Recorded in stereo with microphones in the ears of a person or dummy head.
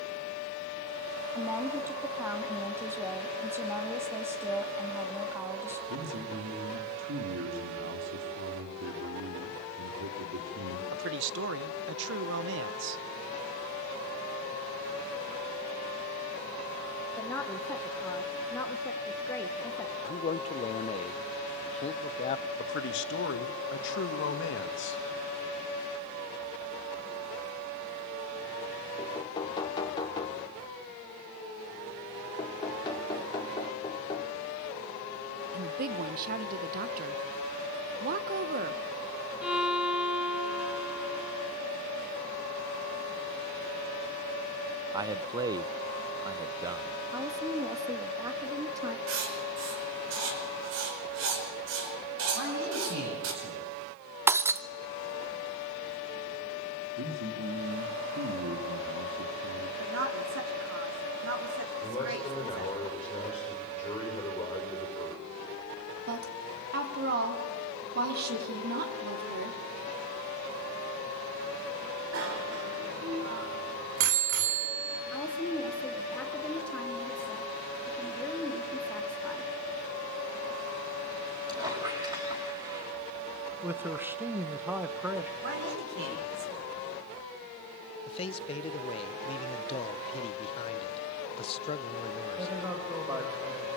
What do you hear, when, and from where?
1.4 s a woman speaking: 10° right (ahead or behind), 2.5 m
5.9 s a man speaking: 70° right (ahead or behind), 4 m
10.9 s a man speaking: 70° right (ahead or behind), 1.0 m
17.2 s a woman speaking: 15° left (ahead or behind), 1.4 m
20.0 s a man speaking: 35° left (ahead or behind), 0.8 m
22.6 s a man speaking: 65° left (ahead or behind), 1.9 m
29.0 s knocking: 25° left (ahead or behind), 2.5 m
35.5 s a woman speaking: 50° right (ahead or behind), 0.8 m
39.4 s a violin: 5° right (ahead or behind), 1.1 m
44.9 s a man speaking: 20° right (ahead or behind), 0.5 m
47.1 s a woman speaking: 20° right (ahead or behind), 1.7 m
49.1 s writing: 80° right, 4.5 m
52.3 s a man speaking: 70° right (ahead or behind), 9.5 m
54.3 s breaking glass: 10° right (ahead or behind), 0.6 m
57.0 s a man speaking: 75° right (ahead or behind), 3 m
59.8 s a woman speaking: 80° right, 4 m
61.8 s a man speaking: 25° left (ahead or behind), 6 m
66.1 s a woman speaking: 55° right (ahead or behind), 4 m
72.1 s a bicycle bell: 70° right (ahead or behind), 3.5 m
75.1 s a woman speaking: 10° left (ahead or behind), 3.5 m
81.5 s a squeak: 20° right (ahead or behind), 5.5 m
83.6 s a man speaking: 10° right (ahead or behind), 1.0 m
85.4 s a man speaking: 60° right (ahead or behind), 6 m
88.1 s a man speaking: 30° left (ahead or behind), 1.1 m
92.4 s a man speaking: 15° right (ahead or behind), 5.5 m